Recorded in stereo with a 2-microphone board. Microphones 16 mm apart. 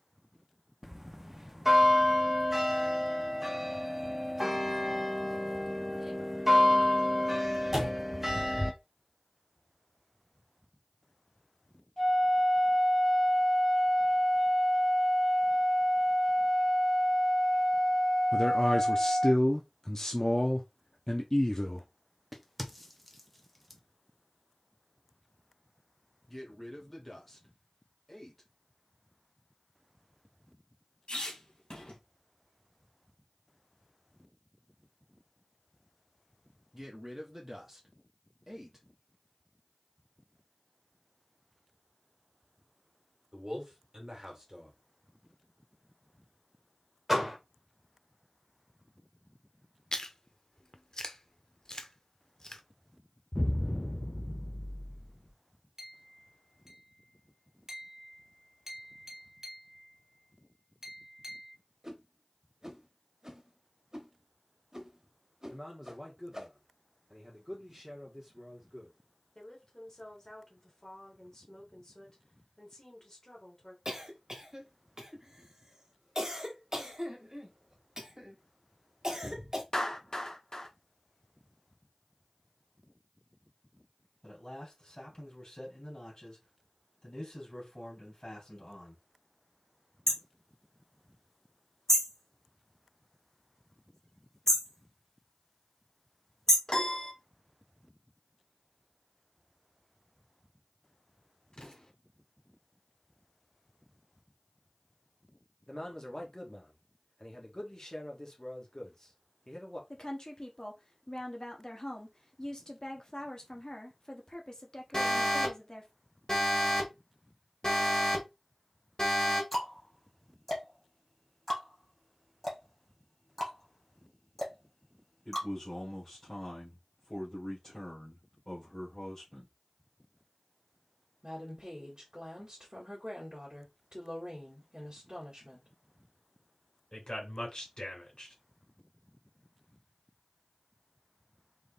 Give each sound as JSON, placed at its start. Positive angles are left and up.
{"t": 0.8, "sound": "a bell", "side_deg": -25, "distance_m": 0.6}
{"t": 7.7, "sound": "a door slam", "side_deg": -20, "distance_m": 1.3}
{"t": 12.0, "sound": "a flute", "side_deg": 40, "distance_m": 1.6}
{"t": 18.3, "sound": "a man speaking", "side_deg": 25, "distance_m": 0.7}
{"t": 22.3, "sound": "a crack", "side_deg": -5, "distance_m": 0.9}
{"t": 26.3, "sound": "a man speaking", "side_deg": 10, "distance_m": 2.0}
{"t": 31.1, "sound": "a squeak", "side_deg": 85, "distance_m": 2.0}
{"t": 36.7, "sound": "a man speaking", "side_deg": -25, "distance_m": 1.2}
{"t": 43.3, "sound": "a man speaking", "side_deg": -45, "distance_m": 2.0}
{"t": 47.1, "sound": "a door slam", "side_deg": -15, "distance_m": 1.9}
{"t": 49.9, "sound": "chewing", "side_deg": 45, "distance_m": 0.7}
{"t": 53.3, "sound": "an explosion", "side_deg": 75, "distance_m": 0.5}
{"t": 55.8, "sound": "a clink", "side_deg": -30, "distance_m": 1.3}
{"t": 61.8, "sound": "a whoosh", "side_deg": -35, "distance_m": 0.9}
{"t": 65.5, "sound": "a man speaking", "side_deg": -15, "distance_m": 1.5}
{"t": 69.3, "sound": "a woman speaking", "side_deg": 30, "distance_m": 2.5}
{"t": 73.8, "sound": "a cough", "side_deg": -45, "distance_m": 1.2}
{"t": 79.7, "sound": "a clap", "side_deg": 40, "distance_m": 1.3}
{"t": 84.2, "sound": "a man speaking", "side_deg": 50, "distance_m": 2.5}
{"t": 90.1, "sound": "hammering", "side_deg": 20, "distance_m": 1.2}
{"t": 96.7, "sound": "a piano", "side_deg": 50, "distance_m": 1.8}
{"t": 101.5, "sound": "an explosion", "side_deg": 65, "distance_m": 1.9}
{"t": 105.7, "sound": "a man speaking", "side_deg": 35, "distance_m": 1.4}
{"t": 109.9, "sound": "a woman speaking", "side_deg": 40, "distance_m": 1.3}
{"t": 114.9, "sound": "an alarm", "side_deg": 30, "distance_m": 1.7}
{"t": 119.5, "sound": "ticking", "side_deg": 10, "distance_m": 2.5}
{"t": 125.2, "sound": "a man speaking", "side_deg": 30, "distance_m": 1.8}
{"t": 131.2, "sound": "a woman speaking", "side_deg": -50, "distance_m": 1.7}
{"t": 136.9, "sound": "a man speaking", "side_deg": 70, "distance_m": 3.0}